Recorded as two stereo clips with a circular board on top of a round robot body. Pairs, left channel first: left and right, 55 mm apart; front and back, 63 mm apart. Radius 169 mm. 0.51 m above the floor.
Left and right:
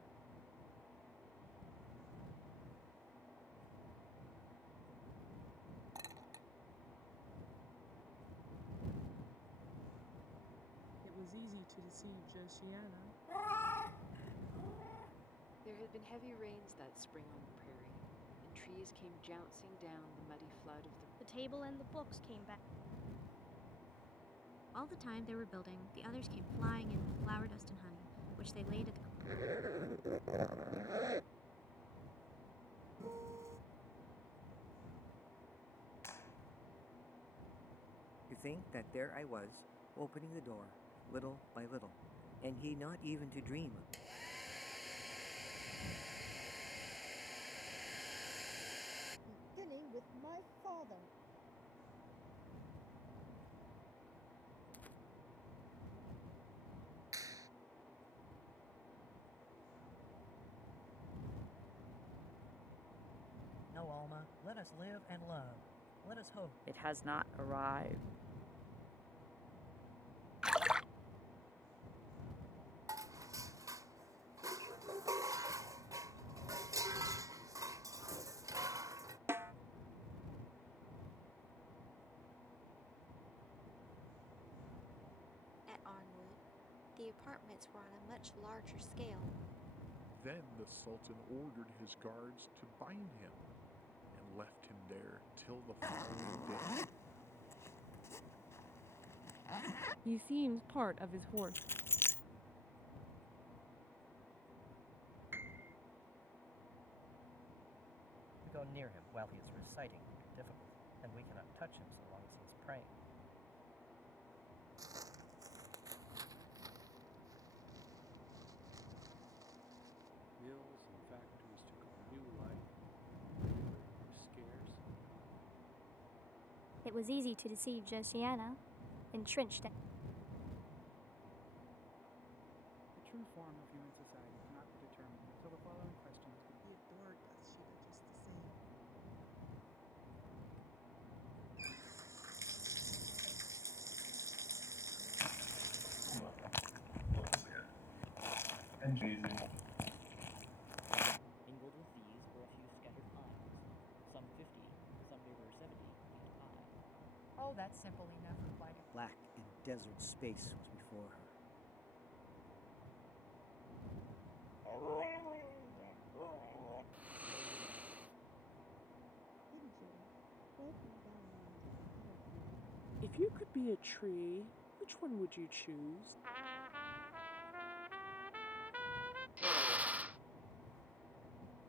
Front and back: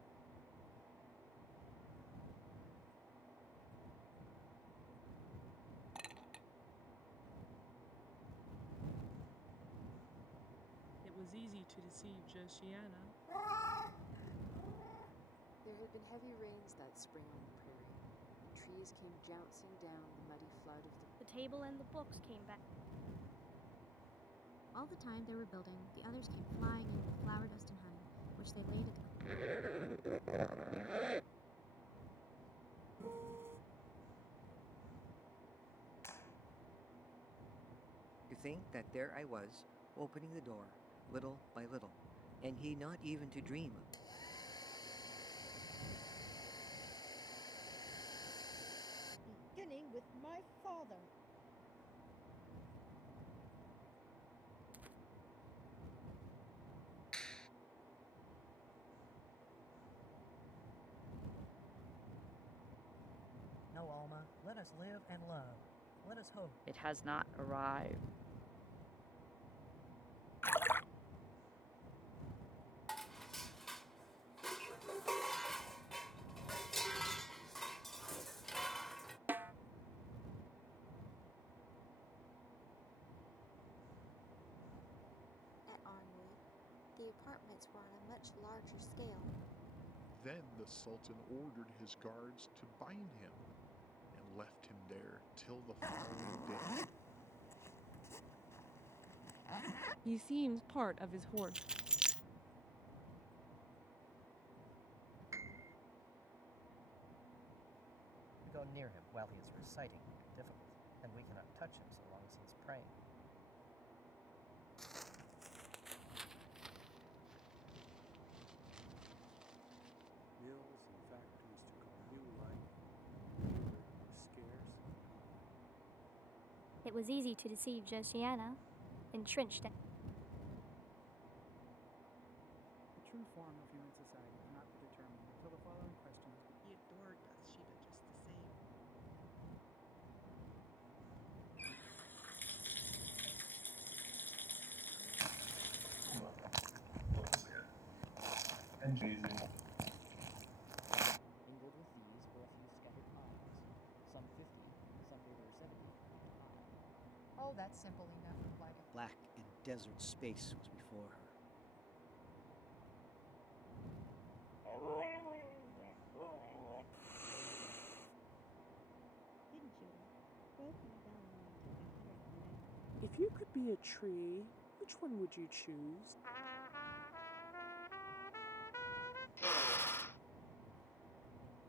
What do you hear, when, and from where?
6.0 s a clink: 100° right
11.0 s a woman speaking: 95° right
13.3 s a cat meowing: 40° left
15.7 s a woman speaking: 20° left
21.2 s a woman speaking: 140° left
24.7 s a woman speaking: 10° left
29.2 s a zipper: 100° right
33.0 s a piano: 125° right
36.0 s a clap: 50° left
38.3 s a man speaking: 110° left
43.9 s a hair dryer: straight ahead
49.3 s a woman speaking: 85° right
54.7 s tearing paper: 130° left
57.1 s a clap: 80° right
63.7 s a man speaking: 45° left
66.7 s a woman speaking: 115° right
70.4 s a splash: 20° right
72.9 s dishes clattering: 85° right
79.3 s a snare drum: 125° right
85.7 s a woman speaking: 10° right
90.1 s a man speaking: 65° right
95.8 s a zipper: 50° left
100.0 s a woman speaking: 110° right
101.4 s keys jangling: 105° left
105.3 s a piano: 140° right
108.5 s a man speaking: 140° right
114.8 s footsteps: 85° right; by 120.1 s 100° right
120.4 s a man speaking: 145° right
126.8 s a woman speaking: 125° right
133.0 s a man speaking: 140° right
136.6 s a woman speaking: 75° right
141.6 s a running tap: 60° right
145.2 s chewing: 140° left
151.5 s a man speaking: 40° left
157.4 s a woman speaking: 40° left
158.9 s a man speaking: 80° left
164.7 s a dog barking: 55° left
166.9 s snoring: 35° right
169.5 s a woman speaking: 80° right
173.0 s a woman speaking: 45° left
176.2 s a trumpet: 30° right
179.4 s a drill: 35° right